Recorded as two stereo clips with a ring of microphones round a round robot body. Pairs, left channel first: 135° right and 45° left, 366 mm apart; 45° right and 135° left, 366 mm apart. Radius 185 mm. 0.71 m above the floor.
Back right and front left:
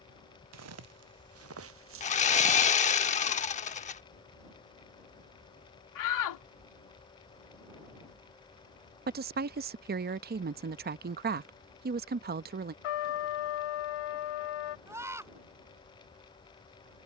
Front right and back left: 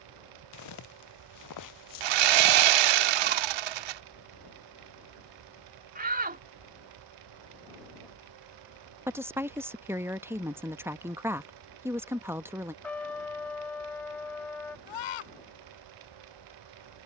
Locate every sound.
0.5 s footsteps: straight ahead; by 2.8 s 15° right
2.0 s sawing: 155° left
6.0 s a shout: 160° right
9.1 s a woman speaking: 60° left
12.8 s a trumpet: 130° right
14.9 s a scream: 40° right